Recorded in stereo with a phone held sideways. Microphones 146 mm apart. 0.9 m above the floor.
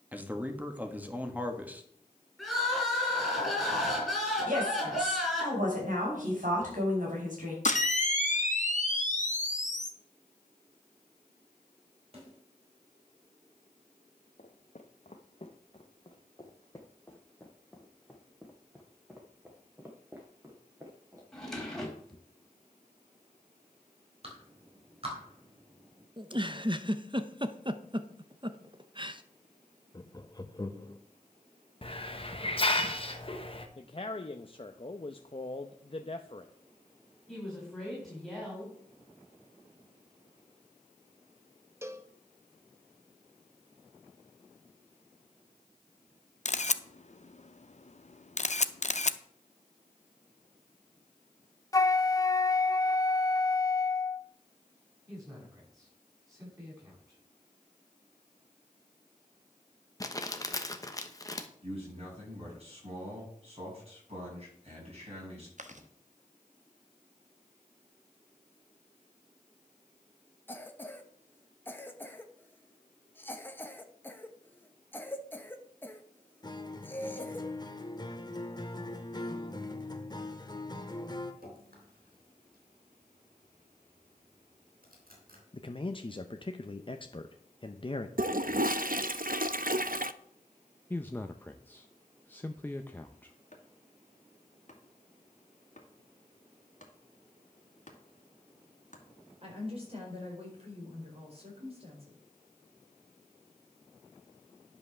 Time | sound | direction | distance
0.1 | a man speaking | 10° right (ahead or behind) | 1.4 m
2.4 | crying | 5° right (ahead or behind) | 4.5 m
4.5 | a woman speaking | 60° right (ahead or behind) | 5 m
7.7 | a camera shutter | 55° left (ahead or behind) | 1.3 m
12.1 | a snare drum | 45° right (ahead or behind) | 4 m
14.4 | footsteps | 55° left (ahead or behind) | 1.9 m
21.3 | a drawer | 5° left (ahead or behind) | 2.5 m
24.2 | a clap | 40° right (ahead or behind) | 4 m
26.2 | a giggle | 35° right (ahead or behind) | 0.6 m
29.9 | laughter | 25° left (ahead or behind) | 1.0 m
31.8 | a hiss | 35° left (ahead or behind) | 1.0 m
33.8 | a man speaking | 40° left (ahead or behind) | 0.6 m
37.3 | a woman speaking | centre (ahead or behind) | 4 m
41.8 | a cowbell | 20° right (ahead or behind) | 0.8 m
46.5 | a camera shutter | 55° left (ahead or behind) | 0.6 m
51.7 | a flute | 25° left (ahead or behind) | 0.5 m
55.1 | a man speaking | 20° right (ahead or behind) | 6.5 m
60.0 | crumpling | 20° left (ahead or behind) | 1.0 m
61.6 | a man speaking | 45° right (ahead or behind) | 6.5 m
65.6 | chewing | 55° right (ahead or behind) | 1.0 m
70.5 | a cough | 10° left (ahead or behind) | 1.0 m
76.4 | a guitar | 30° left (ahead or behind) | 1.0 m
81.4 | dripping | 80° right | 3.5 m
85.5 | a man speaking | 35° left (ahead or behind) | 0.6 m
88.2 | a toilet flushing | 75° right (ahead or behind) | 0.6 m
90.9 | a man speaking | 10° left (ahead or behind) | 0.6 m
93.5 | chopping | 55° left (ahead or behind) | 1.7 m
99.4 | a woman speaking | 45° right (ahead or behind) | 4.5 m